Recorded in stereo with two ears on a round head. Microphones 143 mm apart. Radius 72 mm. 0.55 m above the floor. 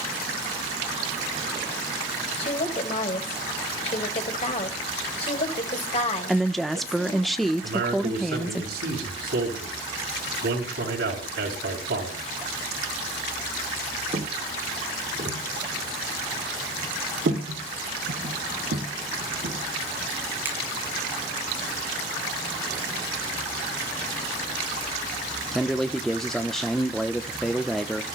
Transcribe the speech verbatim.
She looked at Marius. She looked at the clouds. She looked at the sky. And then Jasper and she took hold of hands and soldiers. One cried out as by far. Tenderly he gazes on the shining blade of the fatal dagger,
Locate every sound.
2.4 s a woman speaking: 45° left (ahead or behind), 3 m
6.3 s a woman speaking: centre (ahead or behind), 0.8 m
7.6 s a man speaking: 80° right, 5.5 m
14.1 s footsteps: 40° right (ahead or behind), 8.5 m; by 19.6 s 85° right, 6.5 m
20.4 s a finger snap: 15° right (ahead or behind), 6 m
25.5 s a man speaking: 5° left (ahead or behind), 0.8 m